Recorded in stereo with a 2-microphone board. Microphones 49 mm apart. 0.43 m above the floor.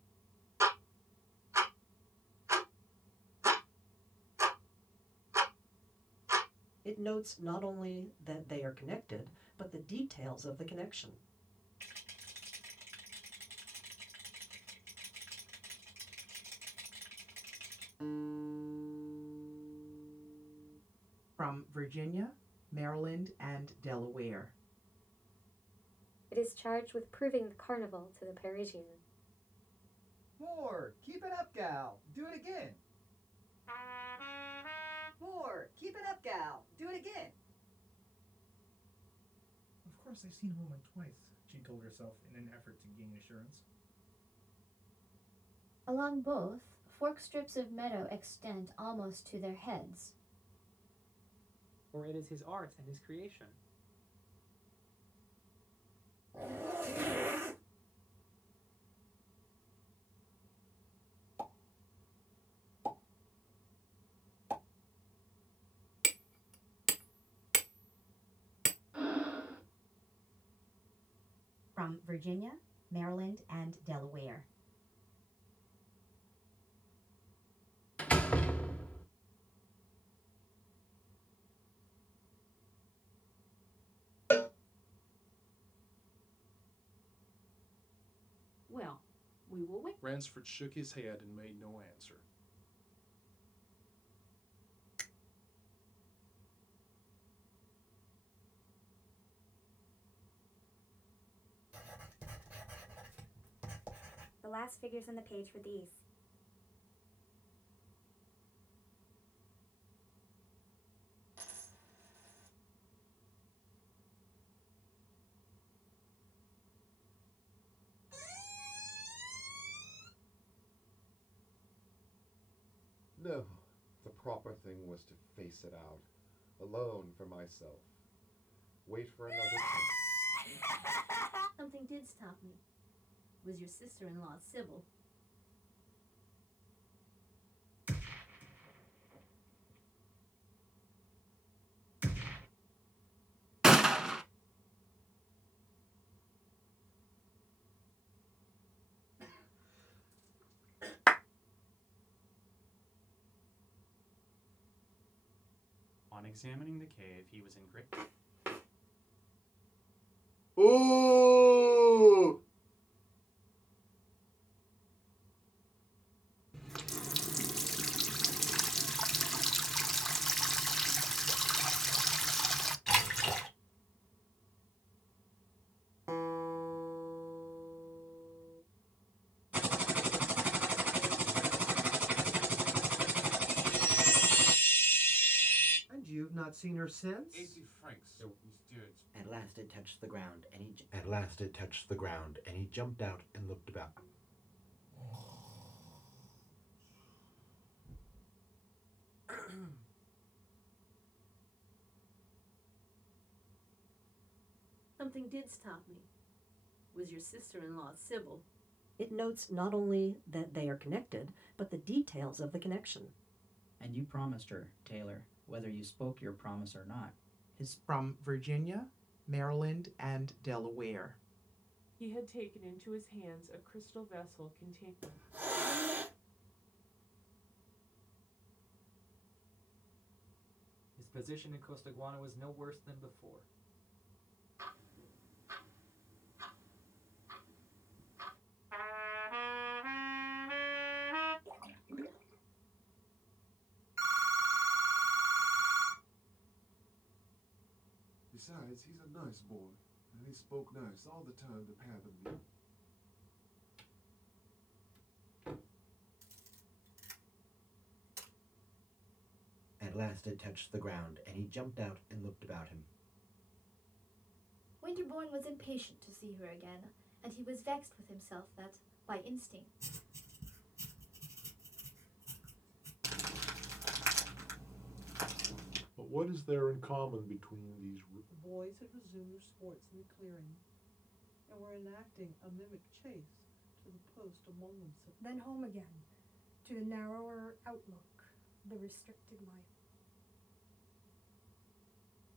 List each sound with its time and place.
0.6 s ticking: 75° right (ahead or behind), 1.0 m
6.8 s a man speaking: 15° left (ahead or behind), 1.5 m
11.8 s a rattle: 55° right (ahead or behind), 2.5 m
18.0 s a guitar: 25° right (ahead or behind), 1.8 m
21.4 s a woman speaking: 55° right (ahead or behind), 2.5 m
26.3 s a woman speaking: 30° left (ahead or behind), 1.5 m
30.4 s a woman speaking: 70° right (ahead or behind), 2.5 m
33.7 s a trumpet: 50° left (ahead or behind), 1.0 m
35.2 s a woman speaking: 60° right (ahead or behind), 3 m
39.9 s a man speaking: 35° right (ahead or behind), 3 m
45.9 s a woman speaking: 60° right (ahead or behind), 1.9 m
51.9 s a man speaking: 20° right (ahead or behind), 0.9 m
56.3 s a zipper: 45° right (ahead or behind), 3 m
61.4 s a pop: 50° right (ahead or behind), 3 m
66.0 s hammering: 5° right (ahead or behind), 1.1 m
68.9 s breathing: 25° right (ahead or behind), 1.8 m
71.8 s a woman speaking: 50° right (ahead or behind), 3.5 m
78.0 s a door slam: 25° left (ahead or behind), 0.8 m
84.3 s a cowbell: 50° left (ahead or behind), 0.8 m
88.7 s a woman speaking: 30° left (ahead or behind), 1.3 m
90.0 s a man speaking: 15° left (ahead or behind), 0.8 m
95.0 s a finger snap: 20° left (ahead or behind), 0.6 m
101.7 s writing: 35° right (ahead or behind), 2.5 m
104.4 s a woman speaking: 45° left (ahead or behind), 1.3 m
111.4 s a dropped coin: 50° right (ahead or behind), 2.5 m
118.1 s a squeak: 55° right (ahead or behind), 3 m
123.2 s a man speaking: 20° left (ahead or behind), 1.0 m
129.3 s crying: 65° left (ahead or behind), 0.5 m
131.6 s a woman speaking: 65° right (ahead or behind), 2 m
137.9 s a gunshot: 40° right (ahead or behind), 2.5 m
143.6 s a gunshot: 10° right (ahead or behind), 0.6 m
149.2 s a cough: 65° right (ahead or behind), 3.5 m
151.1 s a clap: 15° left (ahead or behind), 0.8 m
156.1 s a man speaking: 5° left (ahead or behind), 1.4 m
157.9 s footsteps: 45° right (ahead or behind), 1.7 m
160.6 s a shout: 30° left (ahead or behind), 1.0 m
166.5 s a running tap: 5° left (ahead or behind), 0.5 m
172.9 s a splash: 5° left (ahead or behind), 1.4 m
176.1 s a guitar: 80° right, 0.9 m
179.5 s typing on a keyboard: 35° right (ahead or behind), 2 m
183.5 s a chime: 45° left (ahead or behind), 1.7 m
185.9 s a man speaking: 25° right (ahead or behind), 2 m
187.3 s a man speaking: 15° left (ahead or behind), 1.7 m
189.1 s a man speaking: 35° right (ahead or behind), 1.1 m
190.9 s a man speaking: 40° left (ahead or behind), 1.2 m
194.0 s snoring: 65° right (ahead or behind), 2 m
199.3 s throat clearing: 45° right (ahead or behind), 3 m
205.0 s a woman speaking: 40° right (ahead or behind), 1.4 m
209.0 s a man speaking: 40° right (ahead or behind), 1.0 m
213.8 s a man speaking: 15° left (ahead or behind), 1.0 m
217.9 s a woman speaking: centre (ahead or behind), 1.0 m
222.0 s a woman speaking: 20° left (ahead or behind), 0.9 m
225.0 s a hiss: 40° right (ahead or behind), 1.1 m
231.0 s a man speaking: 60° right (ahead or behind), 3 m
234.6 s ticking: 70° right (ahead or behind), 1.0 m
238.7 s a trumpet: 40° right (ahead or behind), 3 m
241.4 s a splash: 65° right (ahead or behind), 1.1 m
244.0 s a phone ringing: 70° right (ahead or behind), 2 m
248.3 s a man speaking: 55° right (ahead or behind), 3 m
252.2 s a cupboard door: 15° right (ahead or behind), 1.4 m
256.2 s a camera shutter: 75° right (ahead or behind), 2 m
259.8 s a man speaking: 45° right (ahead or behind), 1.8 m
264.8 s a woman speaking: 40° right (ahead or behind), 1.9 m
269.8 s writing: 80° right, 1.8 m
273.0 s crumpling: 85° right, 2.5 m
276.0 s a man speaking: 25° right (ahead or behind), 1.0 m
278.3 s a woman speaking: 65° right (ahead or behind), 2.5 m
285.2 s a woman speaking: 35° right (ahead or behind), 1.6 m